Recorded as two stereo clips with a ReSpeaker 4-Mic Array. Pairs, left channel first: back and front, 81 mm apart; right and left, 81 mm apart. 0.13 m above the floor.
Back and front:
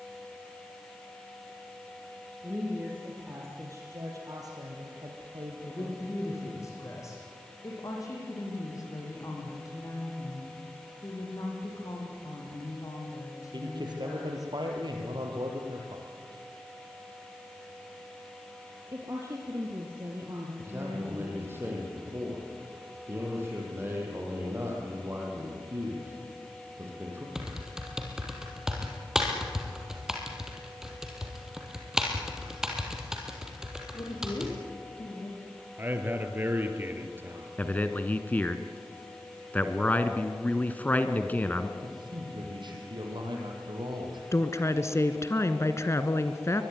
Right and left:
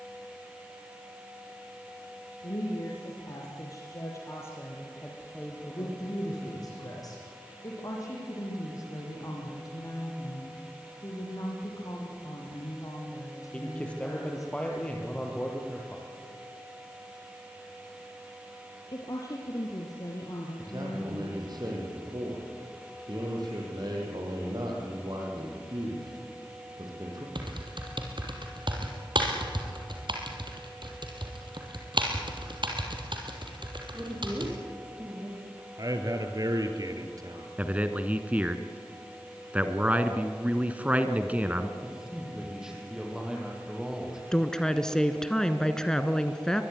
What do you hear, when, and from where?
2.4 s a woman speaking: 65° right, 4.5 m; by 6.0 s 5° right, 4 m
5.7 s a man speaking: 130° right, 6 m
7.6 s a woman speaking: 135° right, 6.5 m
13.5 s a man speaking: 15° right, 4 m
18.9 s a woman speaking: 50° right, 3 m
20.6 s a man speaking: 60° left, 6 m
27.4 s typing on a keyboard: 85° left, 3 m
33.9 s a woman speaking: 155° left, 5.5 m
35.8 s a man speaking: 60° left, 2.5 m
37.6 s a man speaking: 140° left, 1.3 m
41.8 s a man speaking: 10° left, 5 m
44.3 s a woman speaking: 170° right, 1.3 m